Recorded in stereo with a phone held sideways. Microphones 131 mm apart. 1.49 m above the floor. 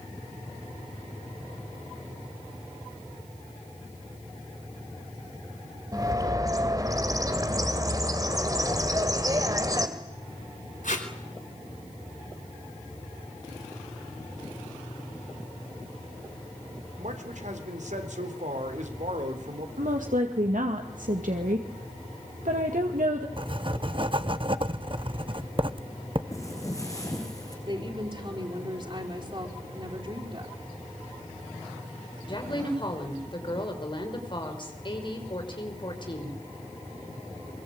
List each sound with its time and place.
5.9 s a bird: 25° right (ahead or behind), 2.5 m
10.8 s tape being pulled: 75° left (ahead or behind), 4.5 m
17.0 s a man speaking: 70° right (ahead or behind), 4 m
19.8 s a woman speaking: 85° right, 2 m
23.4 s writing: 40° right (ahead or behind), 1.0 m
26.3 s footsteps: 25° left (ahead or behind), 4.5 m
27.7 s a woman speaking: 40° right (ahead or behind), 4 m
32.3 s a woman speaking: 40° left (ahead or behind), 6 m